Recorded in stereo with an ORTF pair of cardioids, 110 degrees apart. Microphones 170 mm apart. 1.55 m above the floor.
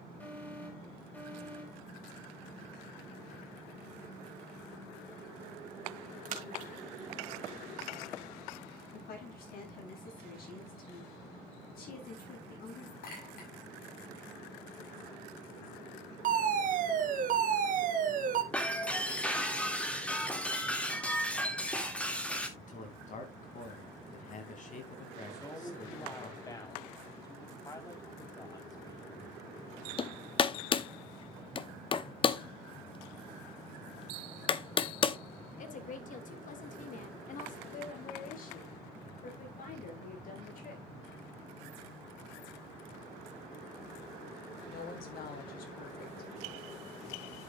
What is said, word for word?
quite understand how necessary she is to me. She is in truth the only one. Till a dark corner that had the shape of a presence slid bound into the twilight of the gods. It's a great deal too pleasant to be man, and also clear on where is she? Where could we find her if we had done the trick? No one's knowledge is perfect.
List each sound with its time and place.
0.2 s an alarm: 10° left, 5 m
6.2 s a splash: 50° right, 3 m
8.9 s a woman speaking: 60° left, 7 m
13.0 s a clink: 60° left, 6 m
16.2 s a fire alarm: 55° right, 1.8 m
18.5 s breaking glass: 5° left, 2.0 m
22.6 s a man speaking: 50° left, 2.5 m
25.3 s a man speaking: 20° left, 3.5 m
30.0 s hammering: 30° left, 0.7 m
35.6 s a woman speaking: 50° left, 1.9 m
37.7 s a woman speaking: 55° left, 6.5 m
44.7 s a woman speaking: 60° left, 3 m